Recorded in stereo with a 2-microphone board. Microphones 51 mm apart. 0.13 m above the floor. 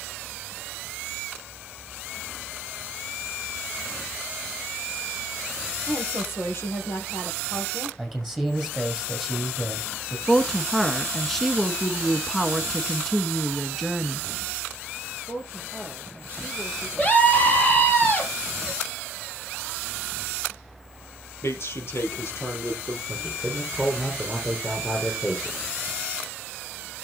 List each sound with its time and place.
5.9 s a woman speaking: 50° left (ahead or behind), 3 m
8.0 s a man speaking: 5° left (ahead or behind), 4.5 m
10.3 s a woman speaking: centre (ahead or behind), 1.1 m
15.3 s a woman speaking: 40° left (ahead or behind), 3.5 m
17.0 s a scream: 25° left (ahead or behind), 3.5 m
21.4 s a man speaking: 55° left (ahead or behind), 4 m
23.1 s a man speaking: 15° left (ahead or behind), 6 m